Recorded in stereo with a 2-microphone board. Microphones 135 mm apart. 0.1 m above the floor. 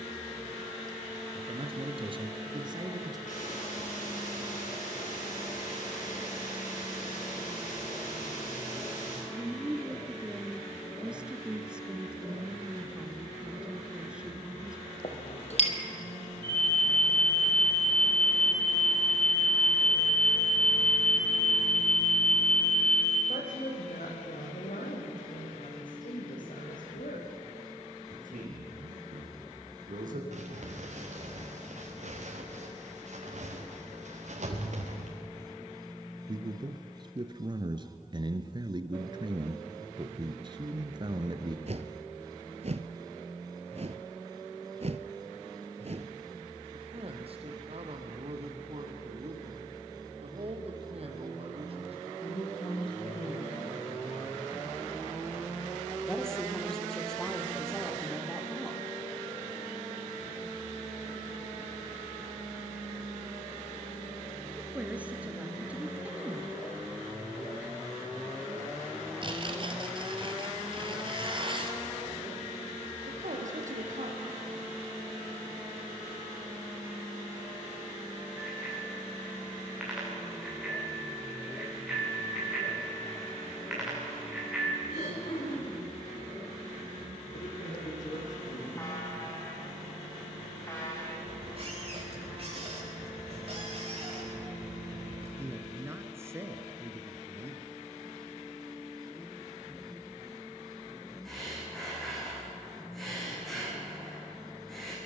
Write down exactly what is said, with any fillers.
After much meditation, he decided to The mind would begin mistaking spent in melancholy contemplation of his But you've not drawn a line between honesty and dishonest work. See, Joseph We were both swift runners and in fairly good training, but we soon found that the Ken stepped out on the northern porch of the Lucan to hold the candle which was to kindle Thomas' dreams like a lamp. Let us see how Mister Chick's diary plays out and what about Bob. Where is such a letter to be found? Okay, switch to the top. We came to church to read. He had not said we did not read.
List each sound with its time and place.
1.4 s a man speaking: 45° right (ahead or behind), 2 m; by 3.2 s 30° right (ahead or behind), 1.8 m
3.3 s a hiss: 70° left (ahead or behind), 7.5 m
9.3 s a woman speaking: 5° right (ahead or behind), 1.2 m
15.0 s a clink: 55° left (ahead or behind), 2 m
16.4 s an alarm: 15° left (ahead or behind), 4.5 m
23.3 s a woman speaking: 80° left, 6 m
28.1 s a man speaking: 75° right (ahead or behind), 6 m
30.3 s crumpling: 60° right (ahead or behind), 4.5 m
36.3 s a man speaking: 35° right (ahead or behind), 1.3 m
41.7 s a whoosh: 55° right (ahead or behind), 0.9 m
46.7 s a man speaking: 45° right (ahead or behind), 3 m
52.2 s a woman speaking: 40° left (ahead or behind), 5 m
56.1 s a woman speaking: 5° left (ahead or behind), 3 m
64.6 s a woman speaking: 10° right (ahead or behind), 2.0 m
69.2 s tearing paper: 40° right (ahead or behind), 2.5 m
73.0 s a woman speaking: 70° right (ahead or behind), 4.5 m
78.4 s a bicycle bell: 5° right (ahead or behind), 9.5 m
84.9 s throat clearing: 65° left (ahead or behind), 7.5 m
87.3 s a man speaking: 65° left (ahead or behind), 6.5 m
88.8 s a buzzer: 20° left (ahead or behind), 6.5 m
91.2 s a squeak: 45° right (ahead or behind), 6.5 m
95.4 s a man speaking: 20° right (ahead or behind), 1.3 m
101.2 s breathing: centre (ahead or behind), 8.5 m